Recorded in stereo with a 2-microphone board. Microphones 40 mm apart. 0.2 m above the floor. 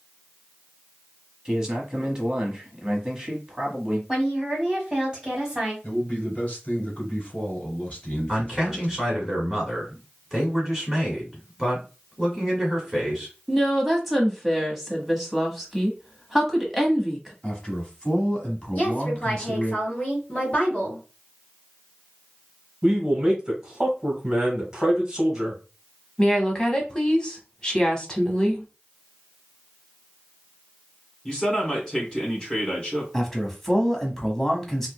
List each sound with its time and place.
1.4 s a man speaking: 15° right (ahead or behind), 1.2 m
4.1 s a woman speaking: 15° right (ahead or behind), 1.6 m
5.8 s a man speaking: 30° left (ahead or behind), 2.5 m
8.3 s a man speaking: 5° left (ahead or behind), 1.7 m
13.5 s a woman speaking: centre (ahead or behind), 1.1 m
17.4 s a man speaking: 20° left (ahead or behind), 1.4 m
18.8 s a woman speaking: 35° left (ahead or behind), 2.5 m
22.8 s a man speaking: 15° right (ahead or behind), 1.6 m
26.2 s a woman speaking: 20° left (ahead or behind), 1.1 m
31.2 s a man speaking: 20° left (ahead or behind), 2 m
33.1 s a man speaking: 5° left (ahead or behind), 1.1 m